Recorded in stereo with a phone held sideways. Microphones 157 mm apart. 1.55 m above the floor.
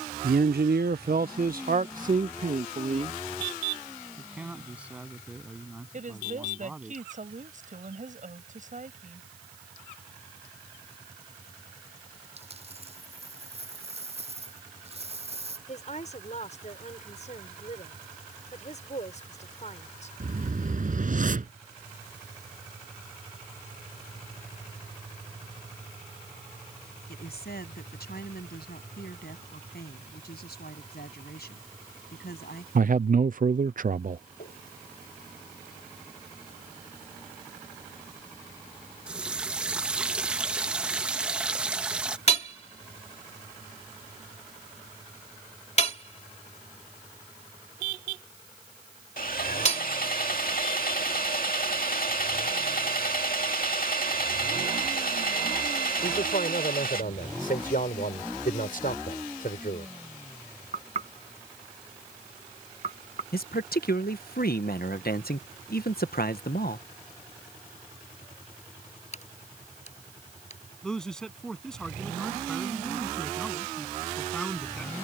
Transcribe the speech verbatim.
The engineer felt his heart sink painfully. It cannot be said that they are united it by the one body. It is this that Keats alludes to in his Ode to Psyche. His eyes had lost their unconcerned glitter, but his voice was defiant. It is said that the Chinaman does not fear death or pain, which is a slight exaggeration, because I... I had no further trouble. We should try another method on them, since yon one did not stop them, said the druid. His particularly free manner of dancing even surprised them all. Those who set forth this argument are entirely willing to acknowledge the profound effect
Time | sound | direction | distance
0.2 | a man speaking | 70° right (ahead or behind) | ?
4.2 | a man speaking | 10° right (ahead or behind) | ?
5.9 | a woman speaking | 55° right (ahead or behind) | ?
12.4 | a dropped coin | 40° right (ahead or behind) | ?
15.7 | a woman speaking | 50° left (ahead or behind) | ?
20.2 | a whoosh | 55° right (ahead or behind) | ?
27.1 | a woman speaking | 90° left | ?
32.8 | a man speaking | 60° right (ahead or behind) | ?
34.4 | tapping | 80° left | ?
39.1 | a running tap | 5° right (ahead or behind) | ?
42.3 | hammering | 45° left (ahead or behind) | ?
49.2 | sawing | 65° left (ahead or behind) | ?
56.0 | a man speaking | 65° left (ahead or behind) | ?
60.7 | knocking | 45° right (ahead or behind) | ?
63.3 | a man speaking | 75° left (ahead or behind) | ?
69.1 | a crack | 45° left (ahead or behind) | ?
70.8 | a man speaking | 5° left (ahead or behind) | ?